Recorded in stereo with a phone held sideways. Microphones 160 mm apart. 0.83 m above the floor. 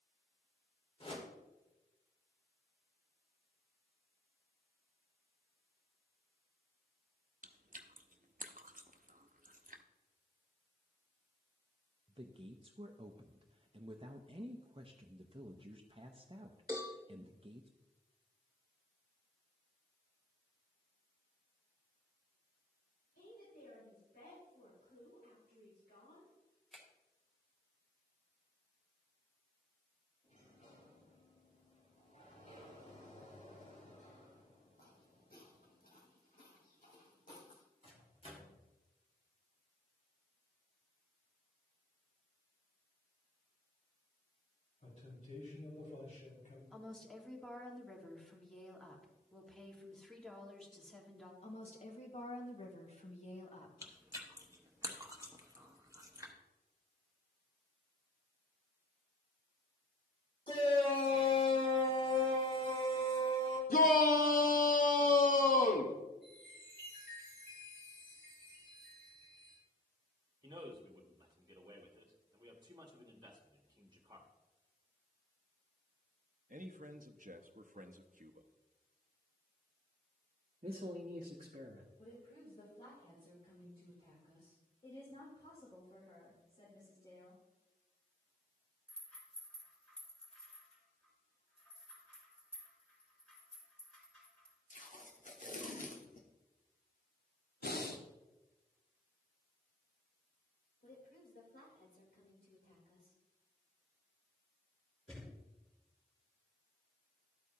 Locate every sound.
1.0 s a whoosh: 35° left (ahead or behind), 1.6 m
7.4 s chewing: 55° right (ahead or behind), 0.7 m
12.1 s a man speaking: 35° right (ahead or behind), 0.6 m
16.7 s a cowbell: 20° right (ahead or behind), 3 m
23.1 s a woman speaking: 75° left (ahead or behind), 5 m
26.7 s a finger snap: centre (ahead or behind), 2.5 m
30.2 s a sliding door: 50° left (ahead or behind), 5 m
34.8 s footsteps: 70° left (ahead or behind), 2.5 m; by 37.6 s 55° left (ahead or behind), 3.5 m
37.8 s a microwave: 35° left (ahead or behind), 1.7 m
44.8 s a man speaking: 50° left (ahead or behind), 4 m
46.7 s a woman speaking: 5° left (ahead or behind), 1.5 m
51.4 s a woman speaking: 45° left (ahead or behind), 1.4 m
53.8 s chewing: 20° right (ahead or behind), 1.0 m
60.5 s a shout: 35° left (ahead or behind), 3 m
63.7 s a shout: 55° left (ahead or behind), 1.4 m
66.2 s a chime: 80° left, 5.5 m
70.4 s a man speaking: 25° right (ahead or behind), 1.5 m
76.5 s a man speaking: 55° right (ahead or behind), 0.7 m
80.6 s a man speaking: 45° right (ahead or behind), 0.9 m
82.0 s a woman speaking: 45° left (ahead or behind), 3 m
84.8 s a woman speaking: 35° left (ahead or behind), 3 m
88.9 s a rattle: 5° left (ahead or behind), 4 m
94.7 s tape being pulled: 55° left (ahead or behind), 1.2 m
97.6 s breathing: 75° left (ahead or behind), 0.8 m
100.8 s a woman speaking: 65° left (ahead or behind), 3 m
105.1 s a thud: 5° left (ahead or behind), 3.5 m